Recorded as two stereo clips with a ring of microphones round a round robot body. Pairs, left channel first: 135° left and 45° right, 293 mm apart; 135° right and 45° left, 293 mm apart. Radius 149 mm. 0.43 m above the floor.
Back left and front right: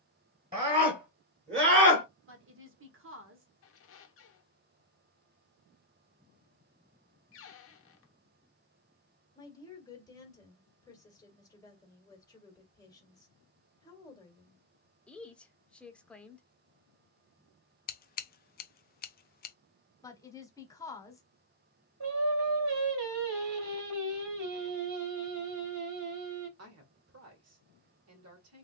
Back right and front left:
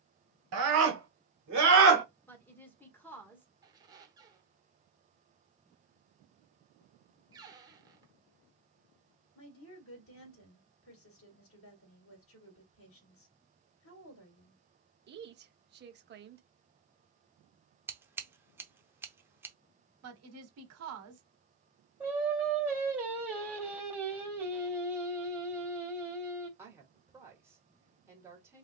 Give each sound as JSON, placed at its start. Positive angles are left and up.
{"t": 0.5, "sound": "a scream", "azimuth_deg": 25, "distance_m": 2.0}
{"t": 2.3, "sound": "a woman speaking", "azimuth_deg": -55, "distance_m": 1.2}
{"t": 3.6, "sound": "a squeak", "azimuth_deg": 115, "distance_m": 0.9}
{"t": 9.3, "sound": "a woman speaking", "azimuth_deg": -150, "distance_m": 1.8}
{"t": 15.1, "sound": "a woman speaking", "azimuth_deg": 50, "distance_m": 0.8}
{"t": 17.9, "sound": "scissors", "azimuth_deg": 120, "distance_m": 0.6}
{"t": 20.0, "sound": "a woman speaking", "azimuth_deg": 60, "distance_m": 1.1}
{"t": 22.0, "sound": "singing", "azimuth_deg": -40, "distance_m": 2.0}
{"t": 26.6, "sound": "a woman speaking", "azimuth_deg": -35, "distance_m": 1.8}